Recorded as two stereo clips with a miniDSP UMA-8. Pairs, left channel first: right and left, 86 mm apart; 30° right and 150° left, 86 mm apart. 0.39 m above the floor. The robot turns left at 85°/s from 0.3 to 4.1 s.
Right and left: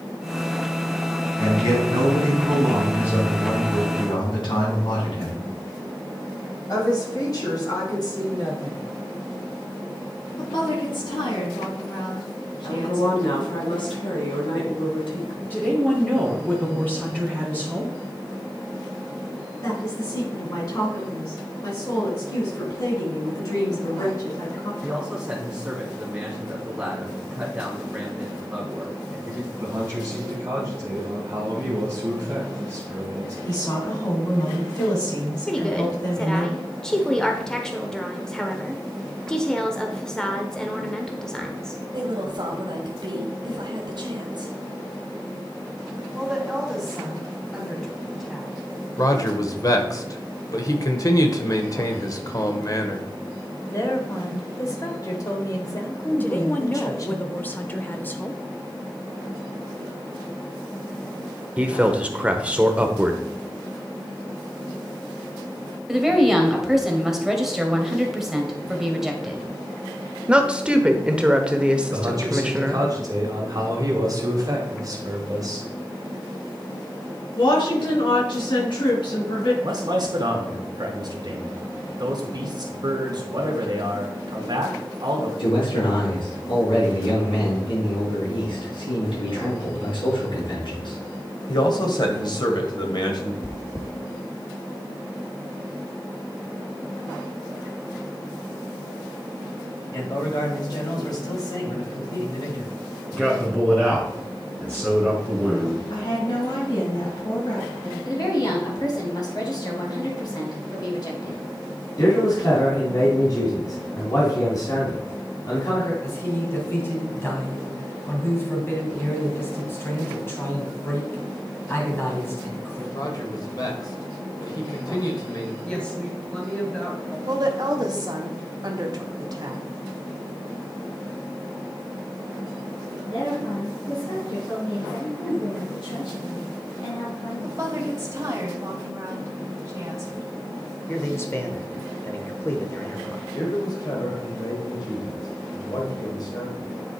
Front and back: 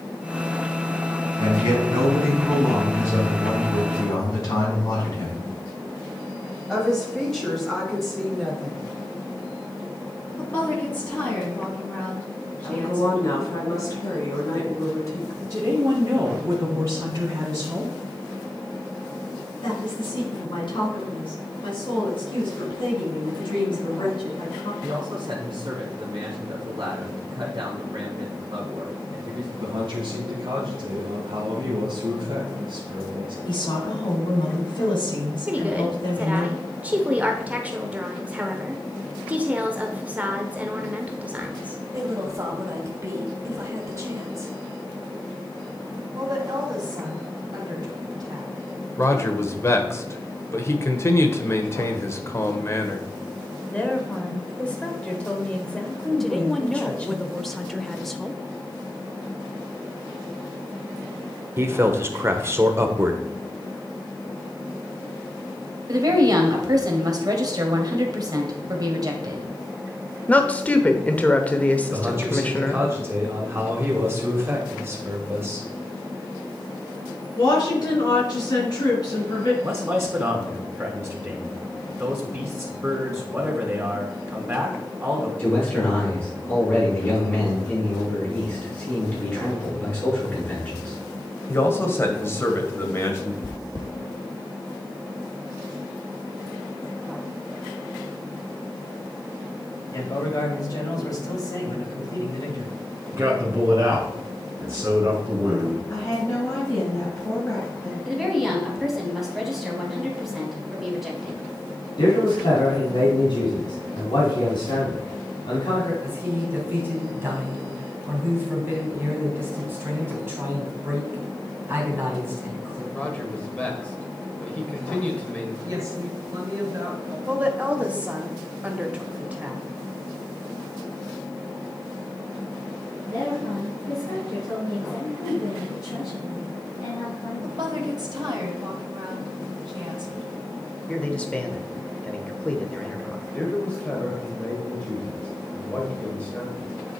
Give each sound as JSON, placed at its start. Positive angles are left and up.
{"t": 1.4, "sound": "a man speaking", "azimuth_deg": 160, "distance_m": 4.0}
{"t": 6.7, "sound": "a woman speaking", "azimuth_deg": -115, "distance_m": 2.5}
{"t": 10.4, "sound": "a woman speaking", "azimuth_deg": -100, "distance_m": 4.0}
{"t": 12.6, "sound": "a woman speaking", "azimuth_deg": -80, "distance_m": 3.0}
{"t": 15.5, "sound": "a woman speaking", "azimuth_deg": -165, "distance_m": 3.0}
{"t": 19.6, "sound": "a woman speaking", "azimuth_deg": -50, "distance_m": 4.0}
{"t": 24.8, "sound": "a man speaking", "azimuth_deg": 170, "distance_m": 2.5}
{"t": 29.6, "sound": "a man speaking", "azimuth_deg": 155, "distance_m": 1.9}
{"t": 33.5, "sound": "a woman speaking", "azimuth_deg": -45, "distance_m": 3.0}
{"t": 35.5, "sound": "a woman speaking", "azimuth_deg": -165, "distance_m": 1.0}
{"t": 41.9, "sound": "a woman speaking", "azimuth_deg": 100, "distance_m": 2.0}
{"t": 46.1, "sound": "a woman speaking", "azimuth_deg": 175, "distance_m": 3.0}
{"t": 49.0, "sound": "a man speaking", "azimuth_deg": -70, "distance_m": 1.0}
{"t": 53.7, "sound": "a woman speaking", "azimuth_deg": -100, "distance_m": 1.5}
{"t": 56.2, "sound": "a woman speaking", "azimuth_deg": -110, "distance_m": 0.9}
{"t": 61.6, "sound": "a man speaking", "azimuth_deg": 150, "distance_m": 0.9}
{"t": 65.9, "sound": "a woman speaking", "azimuth_deg": 175, "distance_m": 1.6}
{"t": 70.3, "sound": "a woman speaking", "azimuth_deg": 25, "distance_m": 0.9}
{"t": 71.9, "sound": "a man speaking", "azimuth_deg": 100, "distance_m": 2.0}
{"t": 77.3, "sound": "a woman speaking", "azimuth_deg": -70, "distance_m": 4.0}
{"t": 79.6, "sound": "a man speaking", "azimuth_deg": 95, "distance_m": 1.8}
{"t": 85.4, "sound": "a man speaking", "azimuth_deg": -95, "distance_m": 4.0}
{"t": 91.5, "sound": "a man speaking", "azimuth_deg": -85, "distance_m": 1.5}
{"t": 93.4, "sound": "chewing", "azimuth_deg": -50, "distance_m": 1.3}
{"t": 99.9, "sound": "a man speaking", "azimuth_deg": -65, "distance_m": 2.5}
{"t": 103.1, "sound": "a man speaking", "azimuth_deg": -160, "distance_m": 2.5}
{"t": 105.9, "sound": "a woman speaking", "azimuth_deg": -75, "distance_m": 3.0}
{"t": 108.0, "sound": "a woman speaking", "azimuth_deg": -120, "distance_m": 3.0}
{"t": 112.0, "sound": "a man speaking", "azimuth_deg": -50, "distance_m": 2.5}
{"t": 116.0, "sound": "a man speaking", "azimuth_deg": -150, "distance_m": 3.0}
{"t": 122.9, "sound": "a man speaking", "azimuth_deg": -100, "distance_m": 1.7}
{"t": 125.6, "sound": "a woman speaking", "azimuth_deg": -165, "distance_m": 2.5}
{"t": 127.3, "sound": "a woman speaking", "azimuth_deg": 85, "distance_m": 1.3}
{"t": 133.0, "sound": "a woman speaking", "azimuth_deg": -65, "distance_m": 3.0}
{"t": 137.4, "sound": "a woman speaking", "azimuth_deg": 140, "distance_m": 2.5}
{"t": 140.9, "sound": "a man speaking", "azimuth_deg": -90, "distance_m": 1.1}
{"t": 143.3, "sound": "a man speaking", "azimuth_deg": -100, "distance_m": 1.6}